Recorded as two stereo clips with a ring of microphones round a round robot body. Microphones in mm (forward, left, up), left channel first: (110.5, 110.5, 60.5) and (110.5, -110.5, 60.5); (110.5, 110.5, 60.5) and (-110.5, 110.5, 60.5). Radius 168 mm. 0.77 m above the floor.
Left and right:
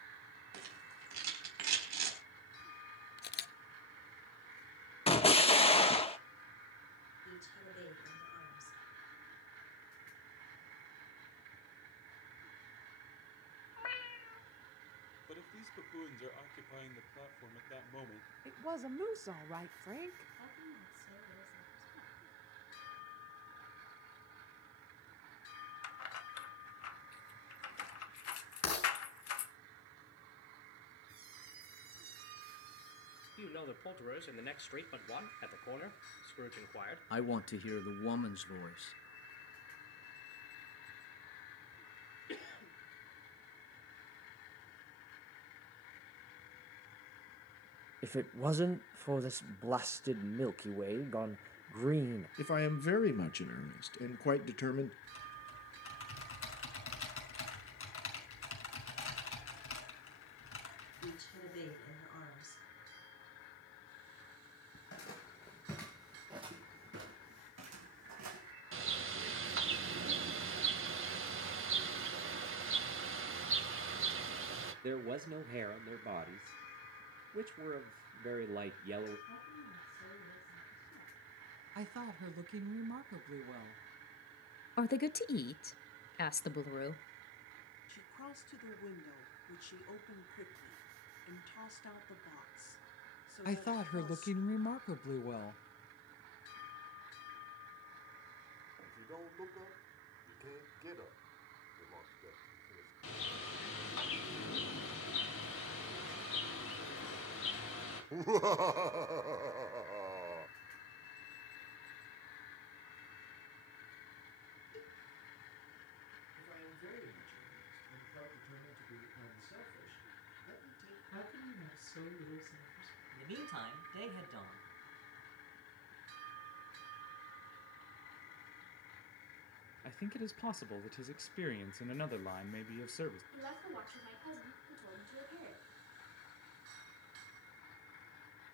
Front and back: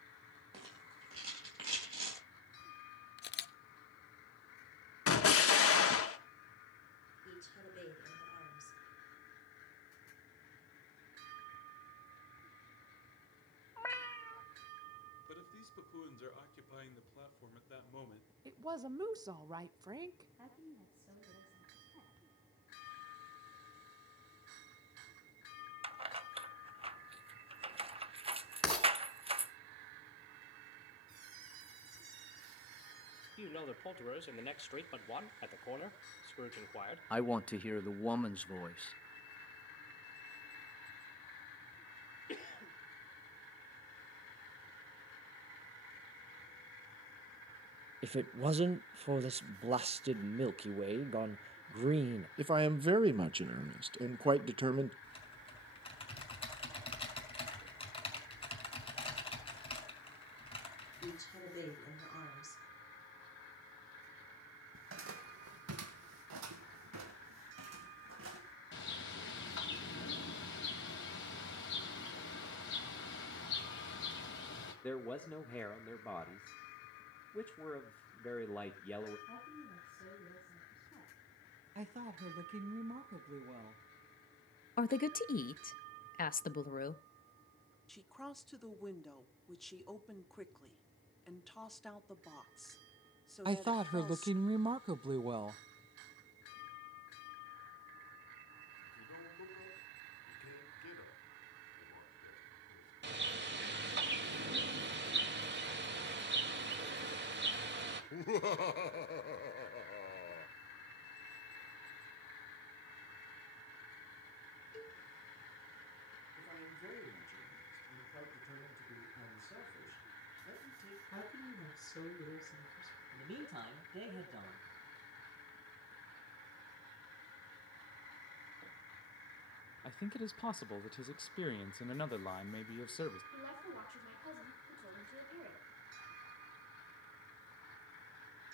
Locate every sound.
0.5 s a rattle: 105° right, 4 m
3.2 s a camera shutter: 45° left, 0.6 m
5.1 s an explosion: 25° left, 1.4 m
7.2 s a woman speaking: 60° left, 8.5 m
13.8 s a cat meowing: 80° left, 1.2 m
15.3 s a man speaking: 30° left, 2.5 m
18.4 s a woman speaking: 140° right, 0.6 m
20.4 s a woman speaking: 95° right, 6 m
25.8 s keys jangling: 110° left, 0.9 m
28.6 s writing: 90° left, 7 m
31.1 s a squeak: 140° right, 7 m
33.4 s a man speaking: 60° left, 1.6 m
37.1 s a man speaking: 85° left, 0.9 m
42.3 s a cough: 55° left, 2.5 m
48.0 s a man speaking: 155° right, 0.5 m
52.4 s a man speaking: 115° left, 0.8 m
55.0 s typing on a keyboard: 65° left, 5.5 m
61.0 s a woman speaking: 75° left, 9.5 m
64.8 s footsteps: 145° left, 3 m; by 68.5 s 120° right, 4 m
68.7 s a bird: 55° right, 1.9 m
74.8 s a man speaking: 80° right, 1.2 m
79.3 s a woman speaking: 70° left, 9 m
81.8 s a woman speaking: 120° right, 1.0 m
84.8 s a woman speaking: 50° left, 1.0 m
87.9 s a woman speaking: 90° left, 1.8 m
93.5 s a woman speaking: 120° left, 0.5 m
98.8 s a man speaking: 15° right, 3.5 m
103.0 s a bird: 135° left, 2.5 m
108.1 s laughter: 15° right, 0.5 m
114.7 s a cowbell: 60° left, 5 m
116.4 s a man speaking: 80° left, 7.5 m
121.1 s a woman speaking: 75° left, 9.5 m
123.1 s a man speaking: 110° right, 6 m
129.8 s a man speaking: 60° left, 0.9 m
133.3 s a woman speaking: 115° right, 4 m